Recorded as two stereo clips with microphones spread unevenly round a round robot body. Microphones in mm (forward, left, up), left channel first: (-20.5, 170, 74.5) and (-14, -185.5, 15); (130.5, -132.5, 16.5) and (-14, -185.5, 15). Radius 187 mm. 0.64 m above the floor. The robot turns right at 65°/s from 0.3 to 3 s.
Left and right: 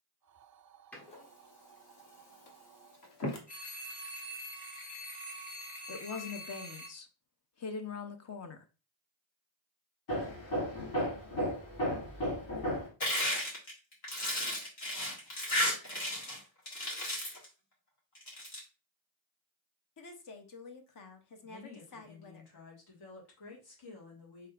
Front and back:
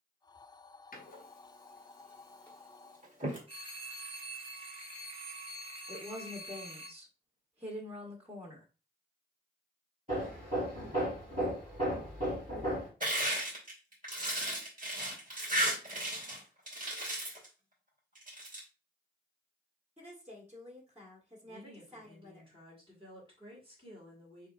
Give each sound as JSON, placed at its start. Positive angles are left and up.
{"t": 0.9, "sound": "a door slam", "azimuth_deg": 0, "distance_m": 1.3}
{"t": 3.5, "sound": "a phone ringing", "azimuth_deg": 90, "distance_m": 2.5}
{"t": 5.9, "sound": "a woman speaking", "azimuth_deg": 125, "distance_m": 0.8}
{"t": 10.1, "sound": "hammering", "azimuth_deg": 125, "distance_m": 2.5}
{"t": 13.0, "sound": "crushing", "azimuth_deg": 135, "distance_m": 2.0}
{"t": 20.0, "sound": "a woman speaking", "azimuth_deg": 120, "distance_m": 1.0}
{"t": 21.4, "sound": "a woman speaking", "azimuth_deg": 90, "distance_m": 2.0}